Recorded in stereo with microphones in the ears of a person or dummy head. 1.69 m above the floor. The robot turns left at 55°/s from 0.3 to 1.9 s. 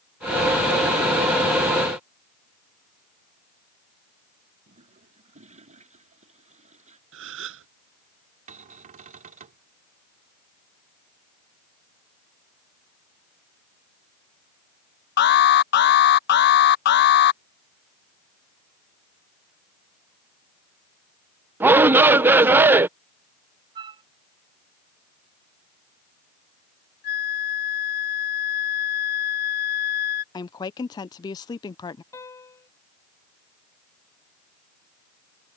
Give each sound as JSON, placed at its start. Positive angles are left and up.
{"t": 4.7, "sound": "a toilet flushing", "side_deg": -35}
{"t": 7.1, "sound": "a gasp", "side_deg": -75}
{"t": 8.5, "sound": "a cupboard door", "side_deg": -40}
{"t": 15.2, "sound": "an alarm", "side_deg": 60}
{"t": 21.6, "sound": "a shout", "side_deg": -5}
{"t": 23.8, "sound": "a flute", "side_deg": -20}
{"t": 27.0, "sound": "a flute", "side_deg": 45}
{"t": 30.3, "sound": "a woman speaking", "side_deg": 20}
{"t": 32.1, "sound": "a piano", "side_deg": 20}